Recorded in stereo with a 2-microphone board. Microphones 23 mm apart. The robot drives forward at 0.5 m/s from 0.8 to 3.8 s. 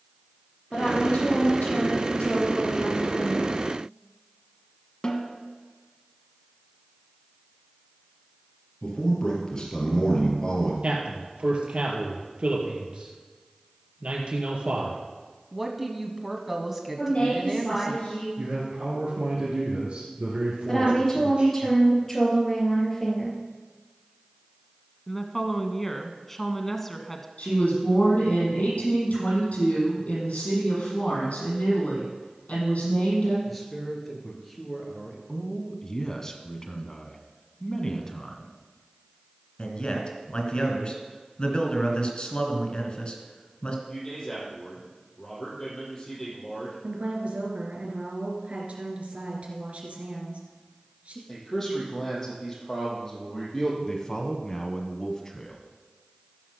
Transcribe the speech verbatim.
Pragnę złożyć Before breakfast on the morning following. Captain, first Cavalry, Philippines, nineteen oh five. What did you poor fellows get to eat at Anderson? You had power of mind to do this. The very But Aunt Rachel only turned the betrothal ring on her finger. In the following year, Shalmaneser had. She was born in eighteen twenty-two in the city of Florence in Italy, and was named a the spirit that would cure our. Oh, yes, returned I, many a time. And yet, like the others, the builder of this slovenly edifice must. A few days afterward, Robert Goodman received a large. And when it was over and Raoul had turned aside to wash his hands, she. A cursory glance at these problems will reveal. They followed now in the wolf trail.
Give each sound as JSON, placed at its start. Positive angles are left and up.
{"t": 0.7, "sound": "a woman speaking", "side_deg": 70, "distance_m": 6.0}
{"t": 5.0, "sound": "a snare drum", "side_deg": 30, "distance_m": 1.5}
{"t": 8.8, "sound": "a man speaking", "side_deg": 25, "distance_m": 3.0}
{"t": 10.8, "sound": "a man speaking", "side_deg": -55, "distance_m": 3.5}
{"t": 15.5, "sound": "a woman speaking", "side_deg": -5, "distance_m": 1.0}
{"t": 17.0, "sound": "a woman speaking", "side_deg": 40, "distance_m": 4.5}
{"t": 18.4, "sound": "a man speaking", "side_deg": -55, "distance_m": 2.5}
{"t": 20.7, "sound": "a woman speaking", "side_deg": 10, "distance_m": 3.5}
{"t": 25.1, "sound": "a woman speaking", "side_deg": 15, "distance_m": 1.3}
{"t": 27.4, "sound": "a woman speaking", "side_deg": 65, "distance_m": 6.5}
{"t": 33.5, "sound": "a man speaking", "side_deg": 0, "distance_m": 3.0}
{"t": 35.3, "sound": "a man speaking", "side_deg": 20, "distance_m": 1.5}
{"t": 39.6, "sound": "a man speaking", "side_deg": 40, "distance_m": 2.0}
{"t": 43.9, "sound": "a man speaking", "side_deg": 20, "distance_m": 6.0}
{"t": 46.8, "sound": "a woman speaking", "side_deg": -65, "distance_m": 2.5}
{"t": 51.3, "sound": "a man speaking", "side_deg": 15, "distance_m": 5.0}
{"t": 53.8, "sound": "a man speaking", "side_deg": 20, "distance_m": 1.1}